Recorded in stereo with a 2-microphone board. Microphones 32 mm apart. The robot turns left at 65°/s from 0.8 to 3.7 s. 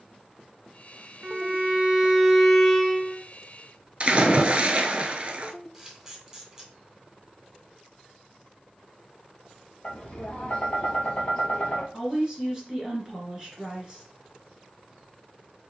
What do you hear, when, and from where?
1.2 s a violin: 85° right, 0.8 m; by 3.2 s 145° left, 0.8 m
4.0 s a splash: 35° right (ahead or behind), 0.6 m
5.7 s a camera shutter: 20° right (ahead or behind), 2.5 m
9.8 s tapping: 30° left (ahead or behind), 1.9 m
11.9 s a woman speaking: 20° right (ahead or behind), 1.5 m